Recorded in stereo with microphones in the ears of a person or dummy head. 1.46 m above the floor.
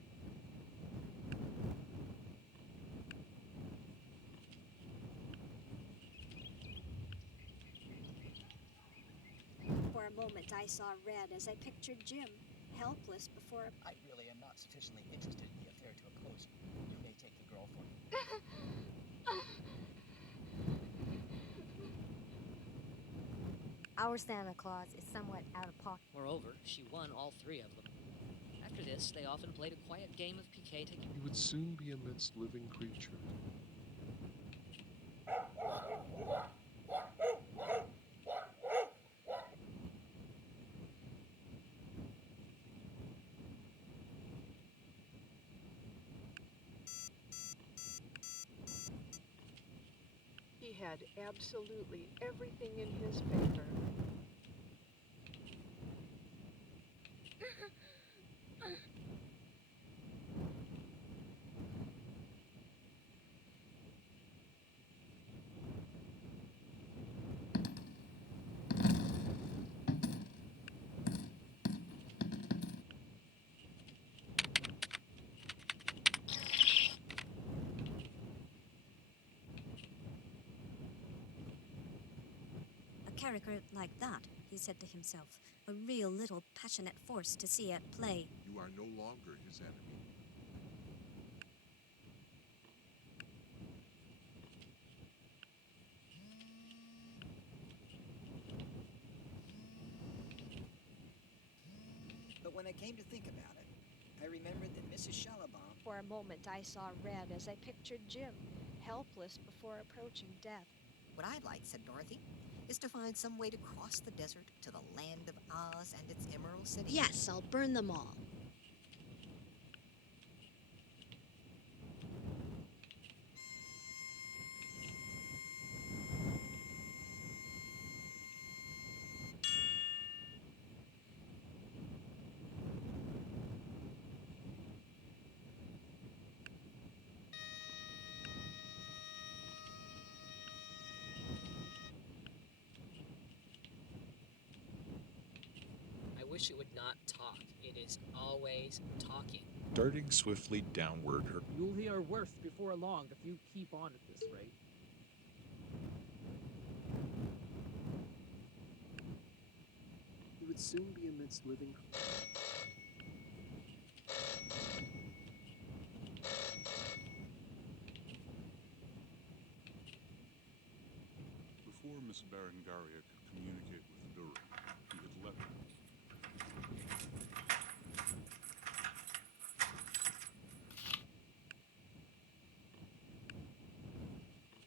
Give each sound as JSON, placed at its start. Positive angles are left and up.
{"t": 6.1, "sound": "a bird", "side_deg": 20}
{"t": 9.9, "sound": "a woman speaking", "side_deg": 65}
{"t": 13.8, "sound": "a man speaking", "side_deg": 25}
{"t": 18.1, "sound": "a gasp", "side_deg": 10}
{"t": 24.0, "sound": "a woman speaking", "side_deg": 20}
{"t": 26.1, "sound": "a man speaking", "side_deg": 40}
{"t": 31.1, "sound": "a man speaking", "side_deg": 5}
{"t": 35.3, "sound": "a dog barking", "side_deg": -10}
{"t": 46.9, "sound": "an alarm clock", "side_deg": 75}
{"t": 50.6, "sound": "a woman speaking", "side_deg": 10}
{"t": 57.4, "sound": "a gasp", "side_deg": -5}
{"t": 67.5, "sound": "a dropped coin", "side_deg": 55}
{"t": 74.4, "sound": "typing on a keyboard", "side_deg": 0}
{"t": 76.3, "sound": "a bird", "side_deg": 35}
{"t": 83.1, "sound": "a woman speaking", "side_deg": 75}
{"t": 88.4, "sound": "a man speaking", "side_deg": 75}
{"t": 96.1, "sound": "a phone buzzing", "side_deg": 70}
{"t": 102.4, "sound": "a man speaking", "side_deg": 50}
{"t": 105.8, "sound": "a woman speaking", "side_deg": 0}
{"t": 111.2, "sound": "a man speaking", "side_deg": 75}
{"t": 116.9, "sound": "a woman speaking", "side_deg": 45}
{"t": 123.3, "sound": "a violin", "side_deg": 85}
{"t": 129.4, "sound": "a chime", "side_deg": 60}
{"t": 137.3, "sound": "a violin", "side_deg": 65}
{"t": 146.2, "sound": "a man speaking", "side_deg": 65}
{"t": 149.8, "sound": "a man speaking", "side_deg": -45}
{"t": 151.5, "sound": "a woman speaking", "side_deg": -45}
{"t": 154.2, "sound": "a cowbell", "side_deg": 55}
{"t": 160.4, "sound": "a man speaking", "side_deg": 80}
{"t": 161.9, "sound": "a phone ringing", "side_deg": 15}
{"t": 171.7, "sound": "a man speaking", "side_deg": -35}
{"t": 174.3, "sound": "keys jangling", "side_deg": -40}
{"t": 180.7, "sound": "chewing", "side_deg": 10}